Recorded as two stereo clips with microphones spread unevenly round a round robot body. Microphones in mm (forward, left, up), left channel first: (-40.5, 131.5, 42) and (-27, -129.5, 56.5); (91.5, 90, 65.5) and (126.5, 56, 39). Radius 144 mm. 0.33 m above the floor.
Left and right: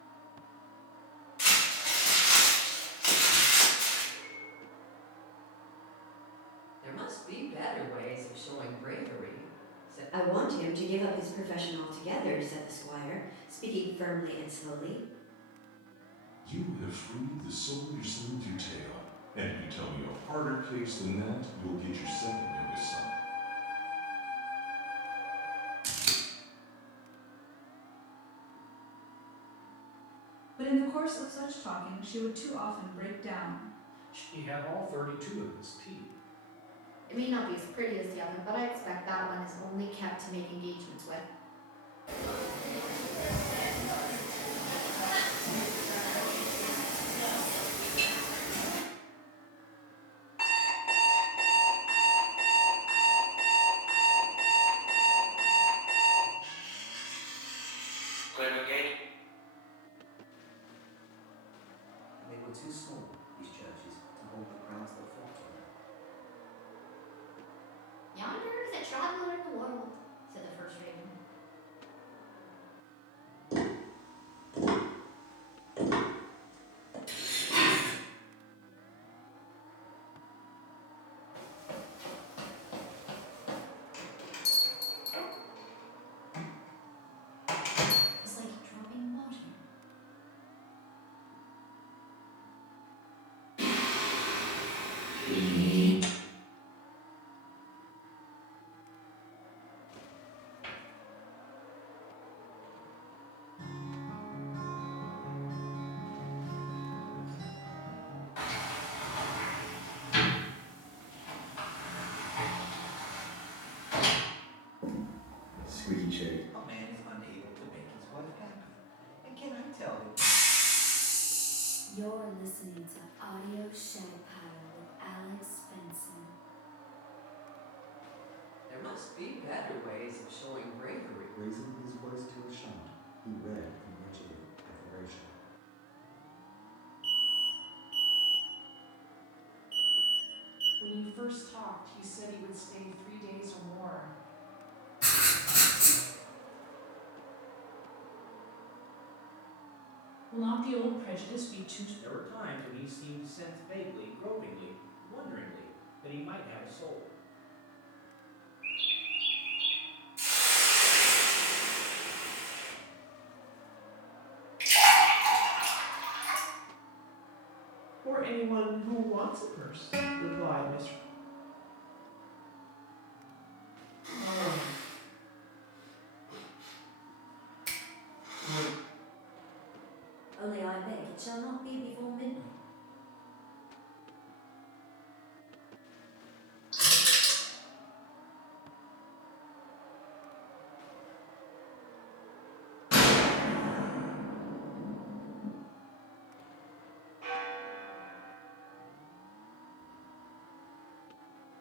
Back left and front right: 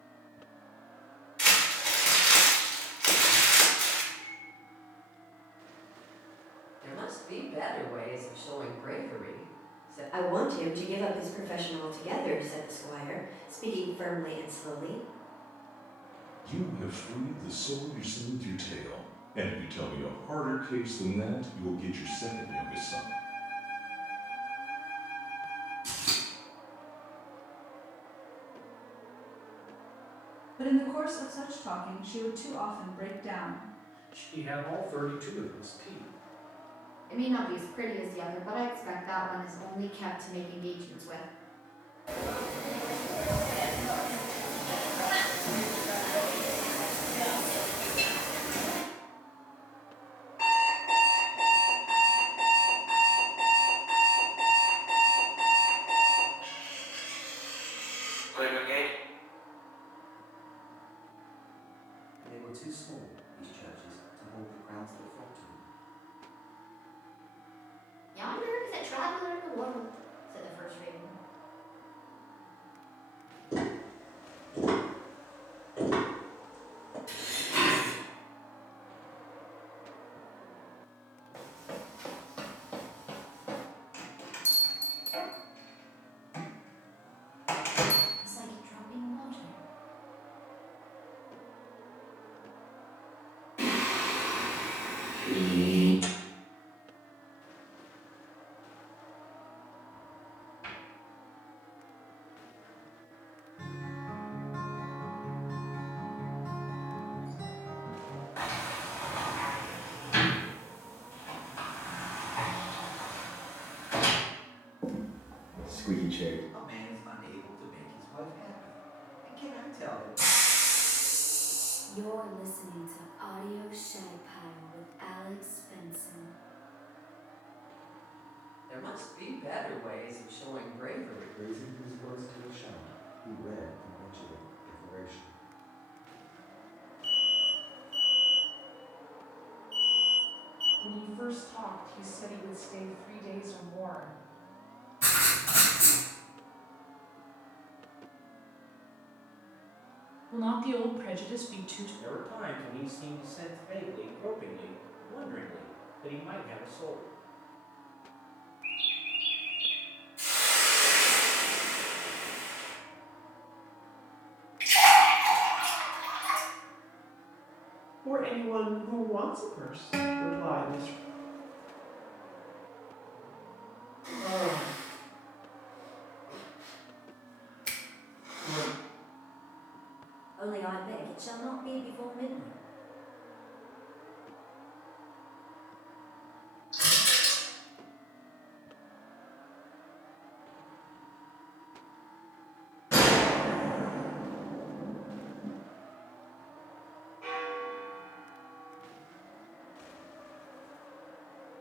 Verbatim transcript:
There must be better ways of showing bravery. So I want him to give up his profession altogether, said the squire, speaking firmly and slowly. You have freed the soldiers with your tale, and if you tell me a harder case than that, you will get your second youngest son. But in the course of such talking, she would too often break down. She had all thirty-two of his teeth. It may not be as pretty as the other, but I expect that one is only kept to make engagements with. Too small, these churches, to hold the crowds that flock to them. Yonder is a traveler in the world, said the first raven. It's like dropping water. Squeaky chair. A man is unable to make his wife happy. And can I tell him? You're listening to Audio Shagpile with Alex Benson. There must be better ways of showing bravery. Raising his voice to a shout, he read the legitimate declaration. When he first talked, he said he would stay three days or more. Will not the old prejudice be too... There were times when he seemed to sense vaguely, gropingly, wonderingly, that he might have a soul. Or anyone who wants a purse, replied Mister Oh. Only I beg it shall not be before midnight.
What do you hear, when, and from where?
1.4 s crumpling: 65° left, 1.2 m
4.1 s a microwave: 80° left, 1.1 m
6.8 s a woman speaking: 145° left, 1.7 m
10.1 s a woman speaking: 70° left, 1.3 m
16.4 s a man speaking: 35° right, 1.3 m
22.0 s a flute: 160° left, 2.0 m
25.8 s scissors: 90° right, 0.6 m
30.6 s a woman speaking: 175° left, 1.5 m
34.3 s a man speaking: 70° left, 1.5 m
37.1 s a woman speaking: 150° right, 1.6 m
42.1 s frying: 40° left, 1.3 m
47.8 s a clink: 125° left, 1.4 m
50.4 s an alarm clock: 155° left, 1.2 m
56.4 s cutlery clinking: 55° left, 0.8 m
58.3 s a man speaking: 95° left, 0.9 m
62.2 s a man speaking: 155° left, 1.7 m
68.1 s a woman speaking: 65° left, 1.2 m
73.5 s tapping: 165° right, 1.2 m
77.1 s dishes clattering: 155° left, 0.9 m
81.3 s running footsteps: 60° left, 1.3 m; by 83.7 s 135° left, 0.7 m
83.9 s a bell: 85° left, 0.5 m
88.2 s a woman speaking: 160° left, 1.9 m
93.6 s singing: 80° left, 1.5 m
96.0 s tearing paper: 100° left, 0.5 m
100.6 s a cupboard door: 135° left, 1.8 m
103.6 s a guitar: 20° left, 1.3 m
108.4 s a sliding door: 90° left, 0.7 m
114.8 s a squeak: 40° right, 0.7 m
116.5 s a man speaking: 145° left, 1.3 m
120.2 s a hiss: 125° left, 1.7 m
121.9 s a woman speaking: 35° left, 1.8 m
128.7 s a woman speaking: 105° left, 1.8 m
131.3 s a man speaking: 155° right, 0.8 m
137.0 s an alarm: 105° right, 1.9 m
140.8 s a woman speaking: straight behind, 1.1 m
145.0 s writing: 80° left, 1.8 m
150.3 s a woman speaking: 40° left, 1.5 m
152.0 s a man speaking: 25° left, 1.5 m
158.6 s a bird: 170° left, 1.7 m
160.2 s a hiss: 165° right, 0.8 m
164.6 s a splash: 165° right, 1.5 m
168.0 s a woman speaking: 105° right, 1.1 m
169.9 s a guitar: straight ahead, 0.6 m
174.0 s a cough: 95° left, 2.0 m
177.7 s a finger snap: 15° left, 0.7 m
180.4 s a woman speaking: 165° right, 0.9 m
186.7 s crushing: 155° left, 1.6 m
192.9 s a gunshot: 125° left, 0.6 m
197.2 s a bell: 105° right, 1.0 m